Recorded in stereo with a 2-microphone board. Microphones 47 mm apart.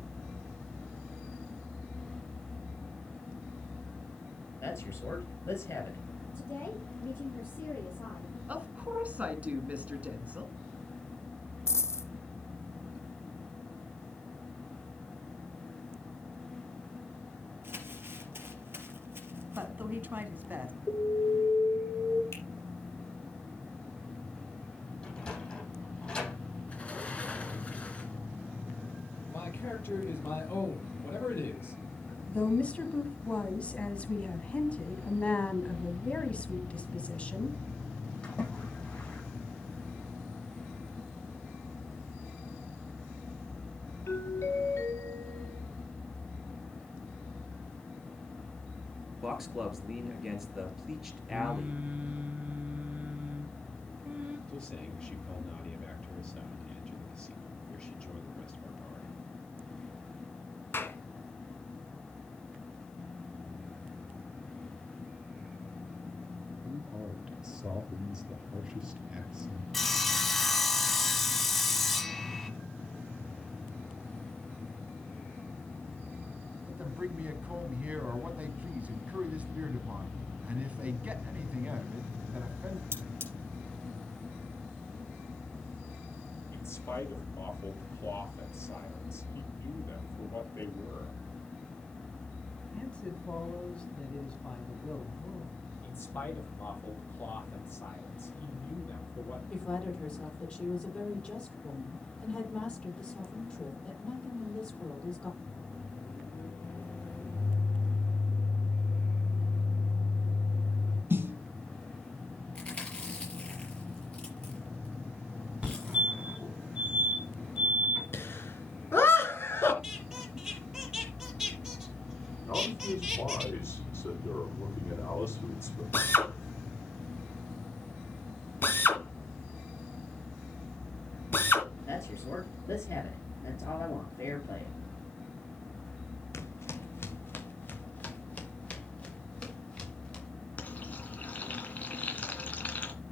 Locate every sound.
4.6 s a man speaking: 65° left (ahead or behind), 5.5 m
6.2 s a woman speaking: 45° left (ahead or behind), 5.5 m
8.5 s a woman speaking: 30° right (ahead or behind), 2 m
11.7 s a dropped coin: 70° left (ahead or behind), 0.6 m
17.6 s crumpling: 55° right (ahead or behind), 3 m
19.6 s a woman speaking: 40° right (ahead or behind), 1.4 m
20.9 s an alarm: 55° left (ahead or behind), 6.5 m
22.3 s a finger snap: 70° left (ahead or behind), 5 m
25.0 s a sliding door: 25° left (ahead or behind), 6.5 m
26.7 s a sliding door: 30° left (ahead or behind), 2 m
29.3 s a man speaking: 50° left (ahead or behind), 5.5 m
32.3 s a woman speaking: 30° left (ahead or behind), 1.5 m
38.2 s a splash: 25° left (ahead or behind), 7 m
44.1 s a doorbell: 70° left (ahead or behind), 3.5 m
49.2 s a man speaking: 10° right (ahead or behind), 4 m
51.3 s singing: 30° right (ahead or behind), 1.1 m
54.5 s a man speaking: 25° left (ahead or behind), 5 m
60.7 s a clap: 55° left (ahead or behind), 2.0 m
66.7 s a man speaking: 15° right (ahead or behind), 3.5 m
69.7 s sawing: 5° left (ahead or behind), 1.5 m
76.7 s a man speaking: 30° right (ahead or behind), 1.7 m
82.9 s cutlery clinking: 60° right (ahead or behind), 2.5 m
86.5 s a man speaking: 65° left (ahead or behind), 5 m
92.7 s a man speaking: 25° left (ahead or behind), 1.6 m
95.8 s a man speaking: 40° left (ahead or behind), 5.5 m
99.5 s a woman speaking: 25° left (ahead or behind), 6 m
105.4 s a microwave: 50° left (ahead or behind), 4.5 m
111.1 s a snare drum: 50° right (ahead or behind), 1.7 m
112.5 s chewing: 30° left (ahead or behind), 5 m
115.6 s a fire alarm: 25° right (ahead or behind), 3 m
118.1 s laughter: 55° left (ahead or behind), 3 m
119.8 s a squeak: 15° right (ahead or behind), 4 m
122.5 s a man speaking: 50° left (ahead or behind), 8.5 m
125.9 s a drill: 50° left (ahead or behind), 2.5 m
131.9 s a man speaking: 65° left (ahead or behind), 5 m
136.3 s footsteps: 75° left (ahead or behind), 1.6 m; by 140.3 s 25° left (ahead or behind), 5 m
140.6 s frying: 35° left (ahead or behind), 2 m